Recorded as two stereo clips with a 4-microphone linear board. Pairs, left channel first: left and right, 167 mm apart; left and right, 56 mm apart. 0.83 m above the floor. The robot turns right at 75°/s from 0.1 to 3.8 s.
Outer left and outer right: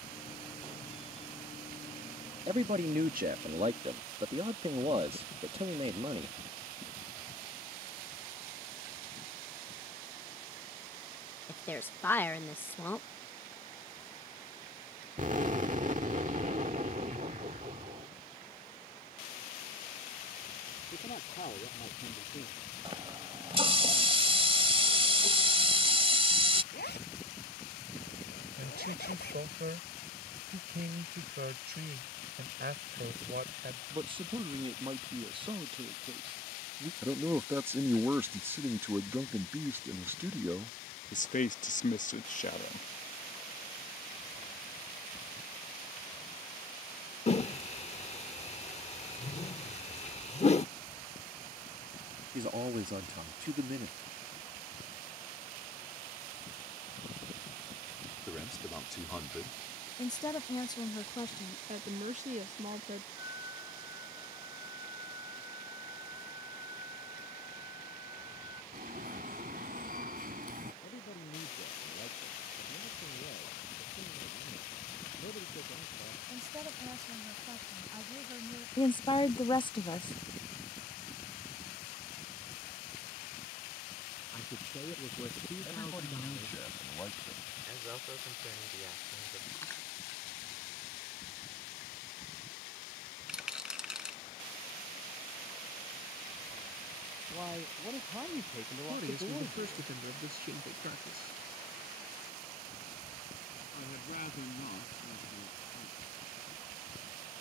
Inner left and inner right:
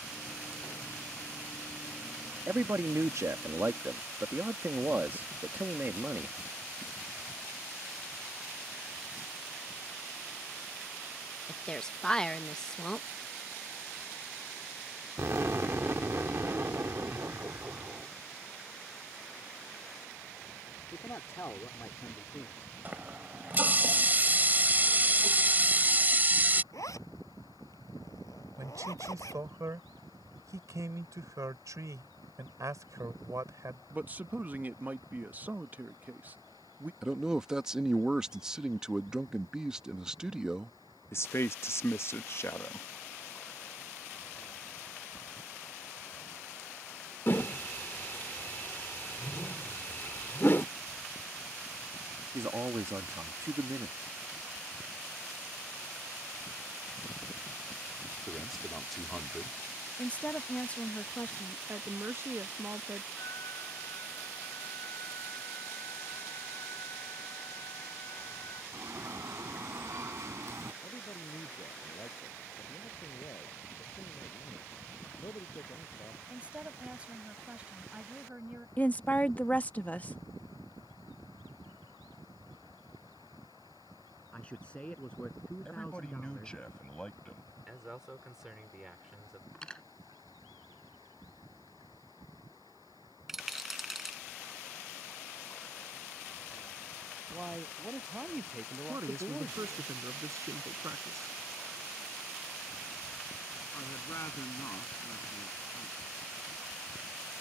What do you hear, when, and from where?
2.5 s a man speaking: 145° right; by 6.8 s 40° right
11.5 s a woman speaking: 15° left (ahead or behind)
15.2 s an explosion: 50° right (ahead or behind)
20.9 s a man speaking: 55° left (ahead or behind)
22.9 s a running tap: 35° right (ahead or behind)
26.7 s a zipper: 80° left
28.6 s a man speaking: 80° right
33.9 s a man speaking: 30° right (ahead or behind)
37.0 s a man speaking: 15° right (ahead or behind)
41.1 s a man speaking: 50° left (ahead or behind)
47.3 s a whoosh: 40° left (ahead or behind)
52.3 s a man speaking: 55° right (ahead or behind)
58.3 s a man speaking: centre (ahead or behind)
60.0 s a woman speaking: 25° left (ahead or behind)
61.7 s a woman speaking: 45° right (ahead or behind)
63.1 s a trumpet: 85° left
68.7 s an alarm: 60° right (ahead or behind)
70.8 s a man speaking: 85° left
76.3 s a woman speaking: 20° right (ahead or behind)
78.8 s a woman speaking: 30° left (ahead or behind)
84.3 s a man speaking: 20° left (ahead or behind)
85.7 s a man speaking: 15° left (ahead or behind)
87.7 s a man speaking: 10° right (ahead or behind)
89.5 s cutlery clinking: 15° left (ahead or behind)
93.3 s a rattle: 5° right (ahead or behind)
97.3 s a man speaking: 10° right (ahead or behind)
98.9 s a man speaking: 65° right (ahead or behind)
103.7 s a woman speaking: 55° left (ahead or behind)